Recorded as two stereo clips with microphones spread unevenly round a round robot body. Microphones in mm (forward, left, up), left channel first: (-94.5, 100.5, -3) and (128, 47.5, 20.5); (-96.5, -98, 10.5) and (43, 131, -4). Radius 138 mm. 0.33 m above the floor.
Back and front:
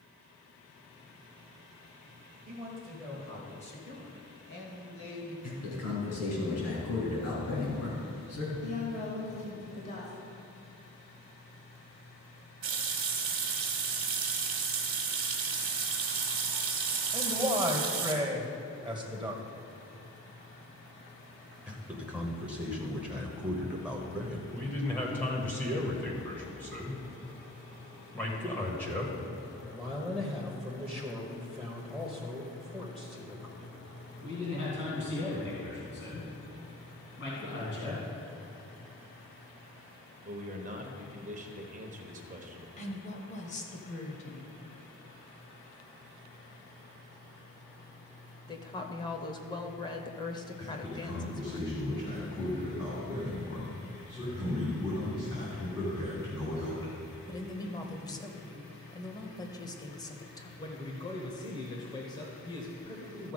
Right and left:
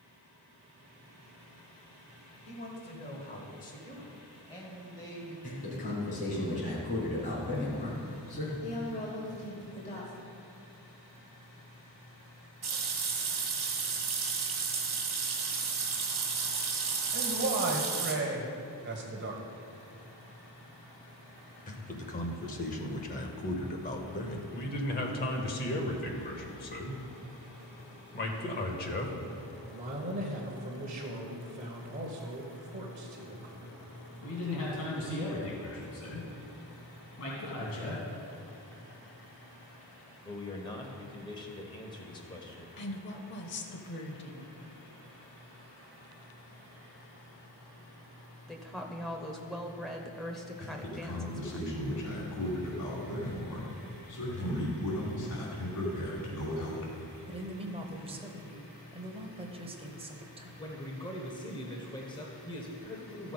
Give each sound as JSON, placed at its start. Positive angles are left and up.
{"t": 2.5, "sound": "a man speaking", "azimuth_deg": -95, "distance_m": 1.8}
{"t": 5.4, "sound": "a man speaking", "azimuth_deg": 180, "distance_m": 4.0}
{"t": 8.6, "sound": "a woman speaking", "azimuth_deg": -170, "distance_m": 1.5}
{"t": 12.6, "sound": "a running tap", "azimuth_deg": -5, "distance_m": 1.7}
{"t": 17.1, "sound": "a man speaking", "azimuth_deg": 55, "distance_m": 1.7}
{"t": 21.7, "sound": "a man speaking", "azimuth_deg": -105, "distance_m": 1.0}
{"t": 24.5, "sound": "a man speaking", "azimuth_deg": -125, "distance_m": 1.4}
{"t": 29.7, "sound": "a man speaking", "azimuth_deg": 80, "distance_m": 1.1}
{"t": 34.2, "sound": "a man speaking", "azimuth_deg": -150, "distance_m": 2.5}
{"t": 40.2, "sound": "a man speaking", "azimuth_deg": -55, "distance_m": 1.0}
{"t": 42.8, "sound": "a woman speaking", "azimuth_deg": -155, "distance_m": 1.2}
{"t": 48.5, "sound": "a woman speaking", "azimuth_deg": 145, "distance_m": 0.9}
{"t": 50.6, "sound": "a man speaking", "azimuth_deg": -125, "distance_m": 2.5}
{"t": 57.3, "sound": "a woman speaking", "azimuth_deg": 110, "distance_m": 1.2}
{"t": 60.6, "sound": "a man speaking", "azimuth_deg": -175, "distance_m": 1.0}